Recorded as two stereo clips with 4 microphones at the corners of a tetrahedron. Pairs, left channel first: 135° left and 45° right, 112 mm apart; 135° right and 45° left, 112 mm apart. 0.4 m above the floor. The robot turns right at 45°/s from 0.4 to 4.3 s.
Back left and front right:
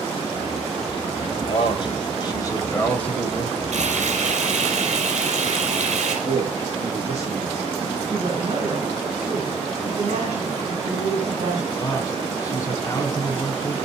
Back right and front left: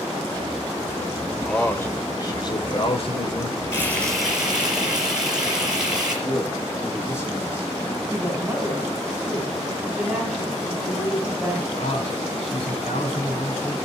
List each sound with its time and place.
1.4 s a man speaking: 140° left, 1.9 m; by 3.6 s 120° right, 1.9 m
3.7 s frying: 65° right, 5 m; by 6.2 s 40° right, 5 m
6.2 s a man speaking: 65° right, 6.5 m
8.1 s a woman speaking: 35° right, 3.5 m
11.7 s a man speaking: 160° right, 3.5 m